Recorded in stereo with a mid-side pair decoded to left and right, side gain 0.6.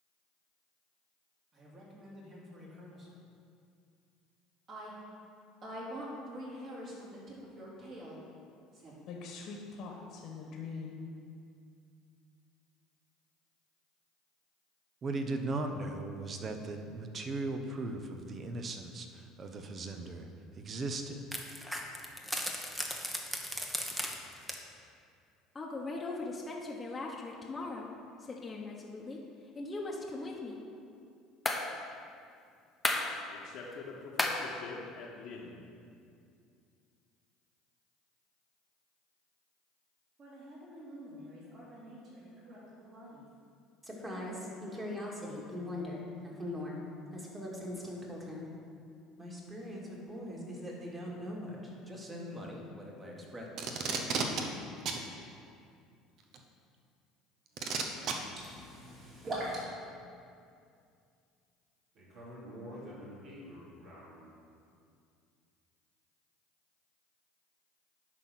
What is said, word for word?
I I want three hairs on the tip of your tail, said Like sweet thoughts in a dream. What he did not know was that the material proof of the innocence of the fazender existed. I'll go right over to Spencerville after it tomorrow, said Anne resolutely, and you must come with me. Except for the professor and Lynn. For the heavenly luminaries are by nature incorruptible bodies. Surprise and curiosity and wonder, nothing more, as Philip's instinct told him. My experience with boys is that they don't know much. Just send money, whether by express. They covered more than an acre of ground.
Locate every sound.
1.5 s a man speaking: 45° right, 3 m
4.7 s a woman speaking: 50° right, 3.5 m
9.1 s a woman speaking: 60° left, 1.5 m
15.0 s a man speaking: 40° right, 0.8 m
21.3 s a crack: 10° right, 1.0 m
25.6 s a woman speaking: 15° left, 1.1 m
31.4 s a clap: 5° left, 1.0 m
33.3 s a man speaking: 70° left, 1.3 m
40.2 s a woman speaking: 45° right, 3.5 m
43.8 s a woman speaking: 20° right, 2 m
49.2 s a woman speaking: 25° right, 2.5 m
51.9 s a man speaking: 25° right, 1.7 m
53.6 s tape being pulled: 60° right, 0.9 m
58.4 s a pop: 45° right, 3 m
62.0 s a man speaking: 65° right, 2.5 m